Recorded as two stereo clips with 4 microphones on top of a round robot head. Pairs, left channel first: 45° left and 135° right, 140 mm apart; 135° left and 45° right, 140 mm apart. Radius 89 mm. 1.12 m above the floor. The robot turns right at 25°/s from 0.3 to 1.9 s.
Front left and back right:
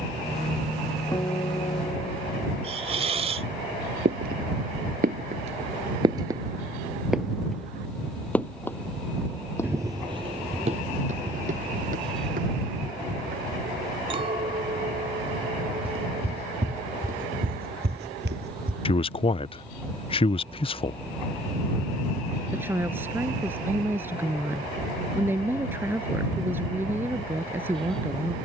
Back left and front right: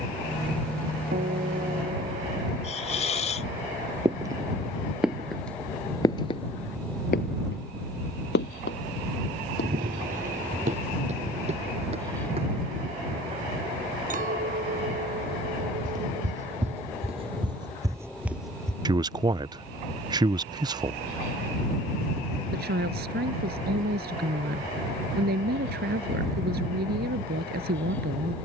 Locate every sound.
1.1 s a guitar: 25° right; by 2.5 s 5° right
2.6 s a hiss: straight behind
4.0 s footsteps: 105° right; by 9.7 s 120° left
9.6 s running footsteps: 55° right; by 15.1 s 100° right
14.1 s a clink: 75° right
15.8 s footsteps: 80° right; by 18.8 s 145° right
18.9 s a man speaking: 5° left
22.5 s a woman speaking: 55° right